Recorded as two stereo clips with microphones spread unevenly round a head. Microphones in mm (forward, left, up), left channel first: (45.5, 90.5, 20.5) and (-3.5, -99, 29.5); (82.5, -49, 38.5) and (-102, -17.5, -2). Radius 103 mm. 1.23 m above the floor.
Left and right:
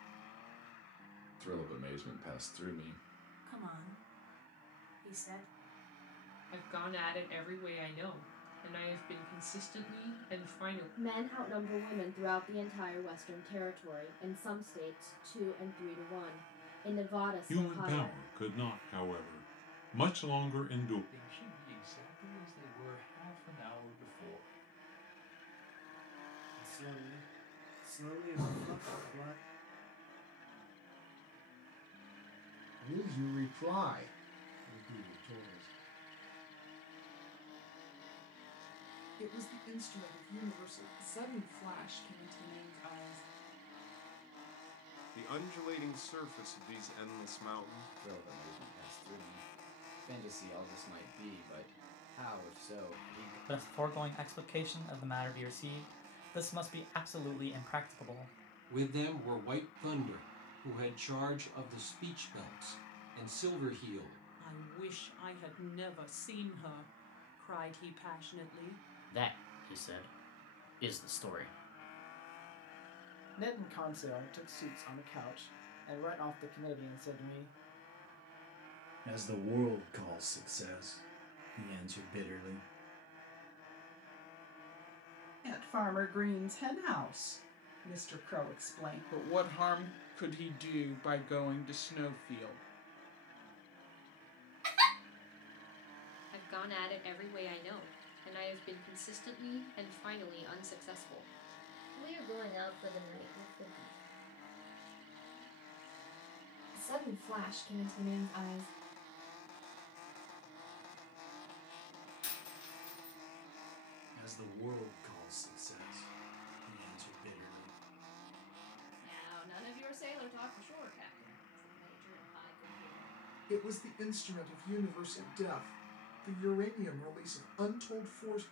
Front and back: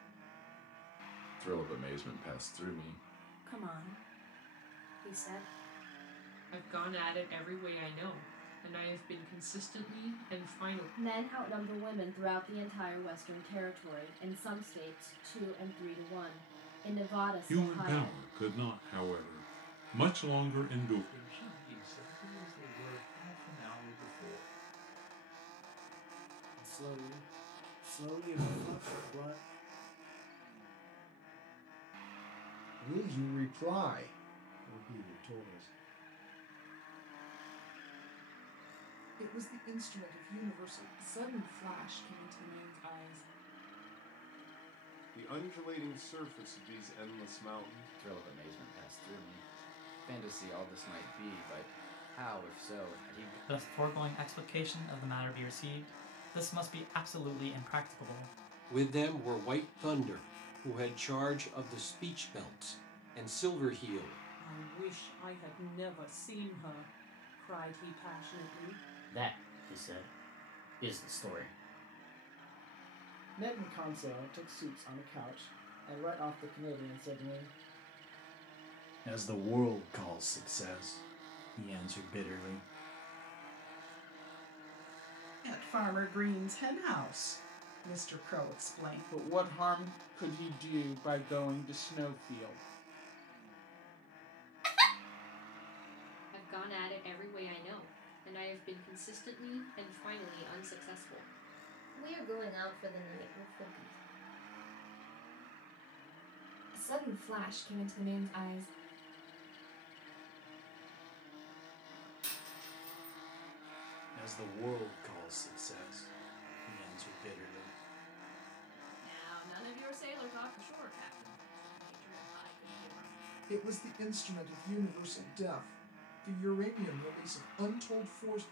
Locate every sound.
1.4 s a man speaking: 125° right, 0.8 m; by 3.0 s 60° left, 0.6 m
3.5 s a woman speaking: 105° right, 0.9 m
6.5 s a woman speaking: 135° left, 1.0 m
11.0 s a woman speaking: 175° left, 0.7 m
17.5 s a man speaking: 135° left, 0.5 m
21.1 s a man speaking: 25° left, 1.1 m
26.6 s a man speaking: 135° right, 0.9 m
28.3 s breathing: 125° left, 1.5 m
32.8 s a man speaking: 140° right, 0.7 m
39.2 s a woman speaking: 125° left, 0.8 m
41.0 s a woman speaking: 120° left, 0.9 m
45.1 s a man speaking: 75° left, 0.5 m
48.0 s a man speaking: 135° right, 0.6 m
53.5 s a man speaking: 5° right, 0.7 m
58.7 s a man speaking: 105° right, 0.9 m
64.4 s a woman speaking: 70° left, 0.7 m
69.1 s a man speaking: 95° left, 0.6 m
73.4 s a man speaking: 100° left, 0.7 m
79.0 s a man speaking: 105° right, 0.5 m
85.4 s a woman speaking: 170° left, 1.1 m
89.1 s a woman speaking: 70° left, 0.6 m
94.6 s a giggle: 95° right, 0.8 m
96.3 s a woman speaking: 50° left, 0.7 m
102.0 s a woman speaking: 160° right, 1.3 m
106.7 s a woman speaking: 175° right, 1.7 m
112.2 s a dropped coin: 100° left, 1.0 m
114.2 s a man speaking: 95° right, 0.7 m
119.0 s a woman speaking: 135° left, 1.0 m
123.5 s a woman speaking: 110° left, 1.4 m